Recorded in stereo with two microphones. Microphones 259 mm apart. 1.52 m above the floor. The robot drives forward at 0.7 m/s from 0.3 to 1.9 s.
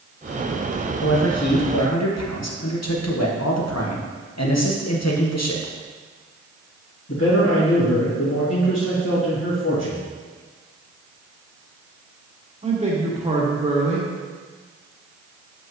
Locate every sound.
1.0 s a man speaking: 70° left (ahead or behind), 1.2 m; by 5.7 s 80° left, 1.2 m
7.1 s a man speaking: 75° left (ahead or behind), 2.5 m
12.6 s a man speaking: 25° right (ahead or behind), 1.6 m